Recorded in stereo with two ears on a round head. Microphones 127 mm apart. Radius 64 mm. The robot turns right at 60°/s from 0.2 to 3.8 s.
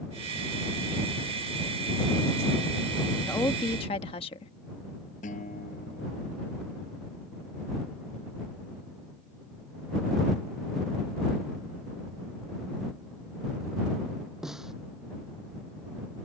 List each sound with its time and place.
3.3 s a woman speaking: 10° left; by 4.5 s 45° left
5.2 s a guitar: 65° left (ahead or behind)
14.4 s a snare drum: 5° right (ahead or behind)